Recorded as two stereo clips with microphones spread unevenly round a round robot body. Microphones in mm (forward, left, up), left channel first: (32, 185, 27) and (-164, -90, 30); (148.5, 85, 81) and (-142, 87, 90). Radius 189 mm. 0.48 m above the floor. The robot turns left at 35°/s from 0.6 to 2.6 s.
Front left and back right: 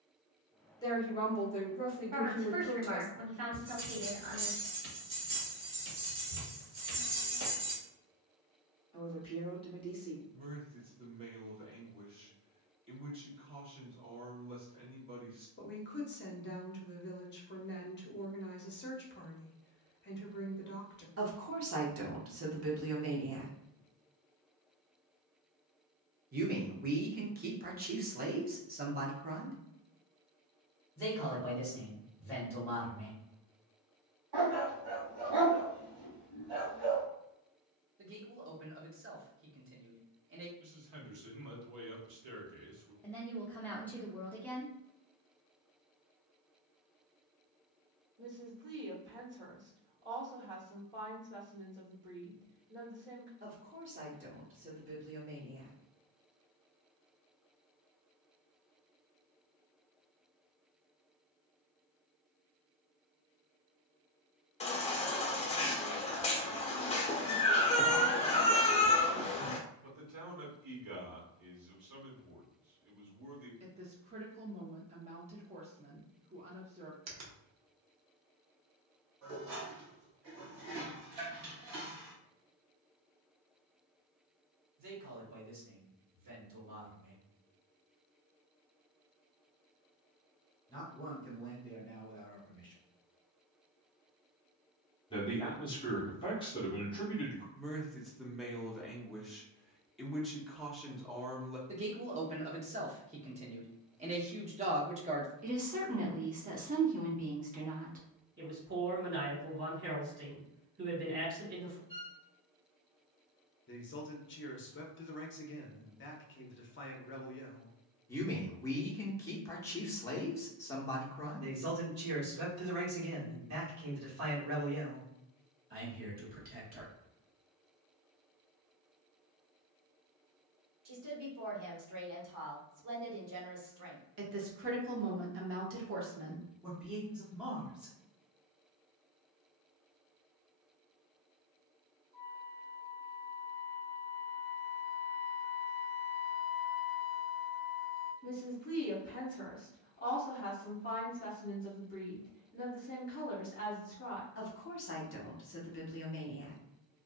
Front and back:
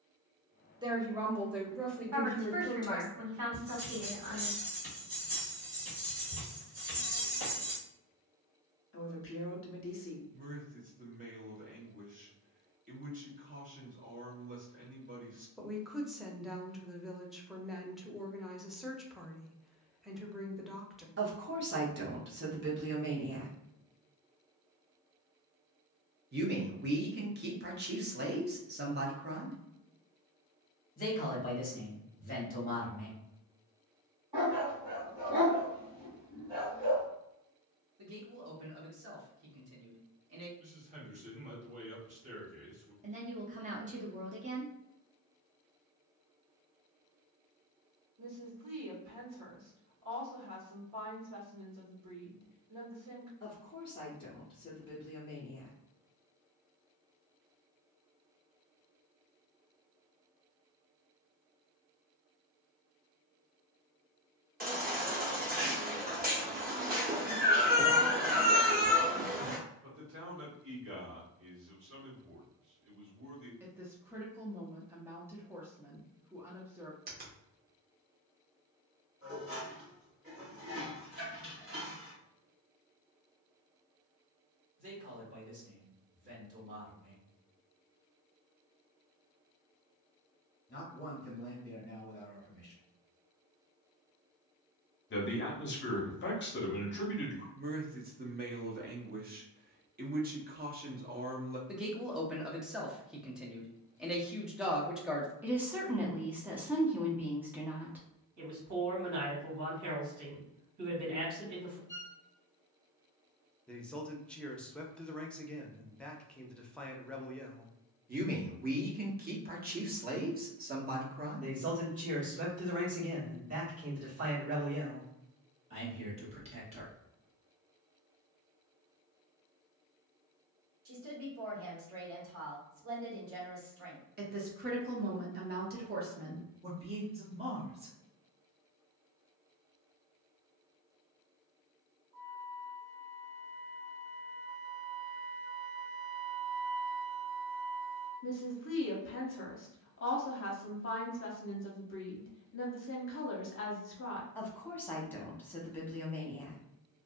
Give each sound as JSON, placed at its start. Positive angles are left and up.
{"t": 0.8, "sound": "a woman speaking", "azimuth_deg": 120, "distance_m": 1.0}
{"t": 2.1, "sound": "a woman speaking", "azimuth_deg": -150, "distance_m": 1.8}
{"t": 3.5, "sound": "a bell", "azimuth_deg": -155, "distance_m": 1.4}
{"t": 8.9, "sound": "a woman speaking", "azimuth_deg": -15, "distance_m": 0.9}
{"t": 10.3, "sound": "a man speaking", "azimuth_deg": -175, "distance_m": 1.1}
{"t": 15.6, "sound": "a woman speaking", "azimuth_deg": 90, "distance_m": 0.9}
{"t": 21.2, "sound": "a woman speaking", "azimuth_deg": -145, "distance_m": 1.0}
{"t": 26.3, "sound": "a man speaking", "azimuth_deg": -165, "distance_m": 0.9}
{"t": 31.0, "sound": "a man speaking", "azimuth_deg": -20, "distance_m": 1.4}
{"t": 34.3, "sound": "a dog barking", "azimuth_deg": -105, "distance_m": 1.4}
{"t": 38.0, "sound": "a man speaking", "azimuth_deg": -170, "distance_m": 1.3}
{"t": 40.6, "sound": "a man speaking", "azimuth_deg": -120, "distance_m": 1.1}
{"t": 43.0, "sound": "a woman speaking", "azimuth_deg": 135, "distance_m": 0.8}
{"t": 48.2, "sound": "a woman speaking", "azimuth_deg": 180, "distance_m": 1.5}
{"t": 53.4, "sound": "a woman speaking", "azimuth_deg": -65, "distance_m": 0.9}
{"t": 64.6, "sound": "a baby crying", "azimuth_deg": 120, "distance_m": 1.1}
{"t": 69.8, "sound": "a man speaking", "azimuth_deg": -130, "distance_m": 1.4}
{"t": 73.6, "sound": "a woman speaking", "azimuth_deg": -110, "distance_m": 0.7}
{"t": 77.1, "sound": "a finger snap", "azimuth_deg": -130, "distance_m": 0.8}
{"t": 79.2, "sound": "dishes clattering", "azimuth_deg": -120, "distance_m": 1.6}
{"t": 84.8, "sound": "a man speaking", "azimuth_deg": -125, "distance_m": 1.8}
{"t": 90.7, "sound": "a man speaking", "azimuth_deg": -15, "distance_m": 1.5}
{"t": 95.1, "sound": "a man speaking", "azimuth_deg": -15, "distance_m": 1.0}
{"t": 97.5, "sound": "a man speaking", "azimuth_deg": 145, "distance_m": 0.8}
{"t": 101.7, "sound": "a man speaking", "azimuth_deg": -90, "distance_m": 0.7}
{"t": 105.4, "sound": "a woman speaking", "azimuth_deg": -100, "distance_m": 0.7}
{"t": 108.4, "sound": "a man speaking", "azimuth_deg": -175, "distance_m": 2.0}
{"t": 111.9, "sound": "a violin", "azimuth_deg": 105, "distance_m": 1.7}
{"t": 113.7, "sound": "a man speaking", "azimuth_deg": 80, "distance_m": 0.8}
{"t": 118.1, "sound": "a man speaking", "azimuth_deg": 130, "distance_m": 1.0}
{"t": 121.4, "sound": "a man speaking", "azimuth_deg": -125, "distance_m": 1.6}
{"t": 125.7, "sound": "a man speaking", "azimuth_deg": -140, "distance_m": 1.4}
{"t": 130.8, "sound": "a woman speaking", "azimuth_deg": -145, "distance_m": 1.3}
{"t": 134.2, "sound": "a woman speaking", "azimuth_deg": -145, "distance_m": 0.8}
{"t": 136.6, "sound": "a man speaking", "azimuth_deg": 150, "distance_m": 0.9}
{"t": 142.1, "sound": "a flute", "azimuth_deg": -170, "distance_m": 1.5}
{"t": 148.2, "sound": "a woman speaking", "azimuth_deg": 0, "distance_m": 1.0}
{"t": 154.3, "sound": "a woman speaking", "azimuth_deg": 80, "distance_m": 1.2}